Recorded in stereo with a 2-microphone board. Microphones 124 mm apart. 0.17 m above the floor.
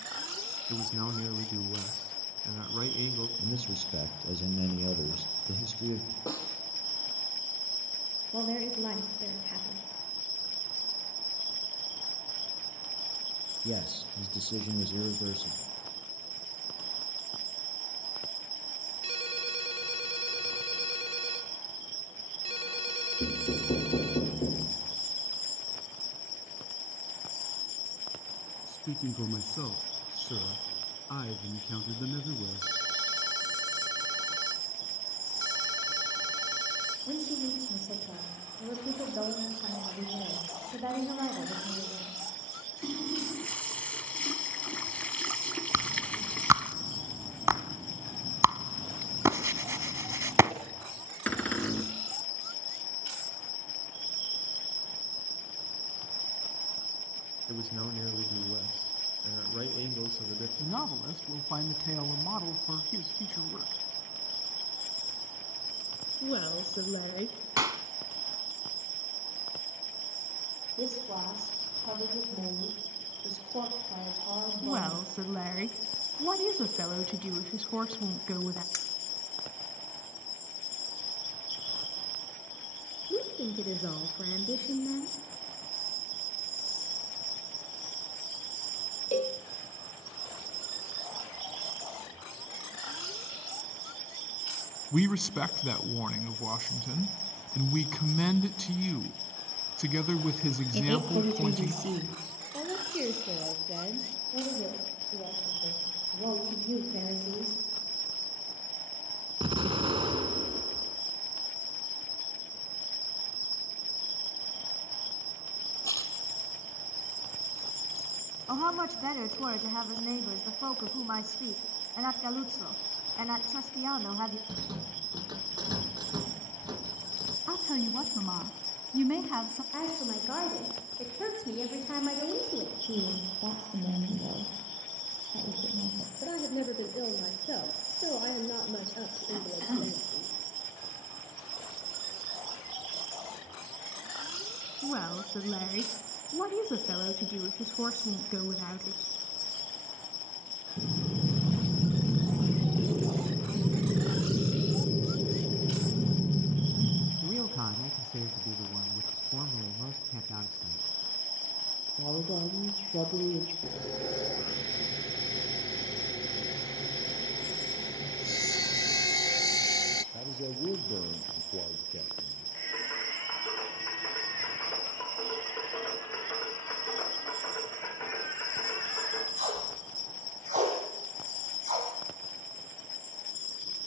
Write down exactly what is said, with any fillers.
It was now nearly due west, and at right angles. In this respect, as in many others, the history of... While there is life, there is happiness. Yes, his decision was irreversible. Speaking for myself, sir, I've encountered them everywhere. When she reached Mistletoe, there were people going and coming every day, so that an arrival was no event. It was now nearly due west, and at right angles of the different... The novelist will find the tale a model for his future work. Well, said Larry. This flask, covered with mold, was corked by a tar bottle. Well, said Larry, what is a fellow to do if his horse won't go without? You think it is all for ambition, then? We respect that warning of Washington, and we commend it to you, together with his example pointing... B C. Oh, look here, sir, I said. What is it? She asked impatiently. Woe to you, Pharisees. Oh, how much better 'twere to have as neighbors the folk of whom I speak, and at Galuzzo, and at Trespiano have you... I'll tell you what, Mamma. You may have some... As for my garden, it hurts me every time I go into it. Here, that's the morning though. That was it, Martha. But I have never been ill myself, so I am not much up to invalid clemency. Well, said Larry, what is a fellow to do if his horse won't go without it? The real cause I consider to be the one which was formerly most kept out of sight. Flower gardens, shrubbery, and... How does that wood burn? Inquired the captain.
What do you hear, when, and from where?
0.7 s a man speaking: 35° right (ahead or behind), 1.7 m
3.4 s a man speaking: 55° right (ahead or behind), 2.5 m
6.3 s a snare drum: 25° left (ahead or behind), 6.5 m
8.3 s a woman speaking: 15° right (ahead or behind), 4.5 m
13.6 s a man speaking: 45° right (ahead or behind), 3 m
19.0 s a ringtone: 55° right (ahead or behind), 3 m
23.2 s knocking: 65° left (ahead or behind), 4.5 m
28.7 s a man speaking: 30° left (ahead or behind), 1.3 m
32.6 s a ringtone: 30° right (ahead or behind), 0.8 m
37.1 s a woman speaking: 25° right (ahead or behind), 9.5 m
42.8 s a running tap: 10° left (ahead or behind), 0.8 m
45.7 s a clap: 20° right (ahead or behind), 1.1 m
51.3 s a cupboard door: 15° left (ahead or behind), 1.7 m
57.5 s a man speaking: 40° right (ahead or behind), 2.5 m
60.6 s a man speaking: centre (ahead or behind), 1.2 m
66.2 s a woman speaking: 55° left (ahead or behind), 2.0 m
67.6 s a clap: 30° right (ahead or behind), 1.1 m
70.8 s a woman speaking: 60° right (ahead or behind), 8 m
74.6 s a woman speaking: 10° right (ahead or behind), 1.4 m
78.7 s cutlery clinking: 30° left (ahead or behind), 1.3 m
83.1 s a woman speaking: 30° left (ahead or behind), 3 m
89.1 s a cowbell: 75° left (ahead or behind), 2.0 m
94.9 s a man speaking: centre (ahead or behind), 1.1 m
100.7 s a woman speaking: 70° right (ahead or behind), 4 m
102.5 s a woman speaking: 10° right (ahead or behind), 4 m
104.3 s a woman speaking: 40° left (ahead or behind), 9.5 m
106.1 s a woman speaking: 80° right, 9 m
109.4 s an explosion: 45° right (ahead or behind), 1.5 m
115.8 s a splash: 25° left (ahead or behind), 2 m
118.5 s a woman speaking: 25° right (ahead or behind), 1.5 m
124.5 s a rattle: 35° right (ahead or behind), 2 m
127.5 s a woman speaking: 15° right (ahead or behind), 1.6 m
129.7 s a woman speaking: centre (ahead or behind), 8 m
132.9 s a woman speaking: 65° right (ahead or behind), 5.5 m
136.2 s a woman speaking: 40° left (ahead or behind), 4 m
139.3 s a cough: 20° right (ahead or behind), 1.3 m
144.8 s a woman speaking: 20° left (ahead or behind), 1.4 m
150.8 s breathing: 15° right (ahead or behind), 3.5 m
157.2 s a man speaking: 30° right (ahead or behind), 1.3 m
162.0 s a woman speaking: 55° left (ahead or behind), 3.5 m
163.6 s sawing: 35° left (ahead or behind), 0.8 m
170.1 s a man speaking: 50° left (ahead or behind), 3 m
172.6 s singing: 20° left (ahead or behind), 10 m
179.3 s tape being pulled: 80° right, 8.5 m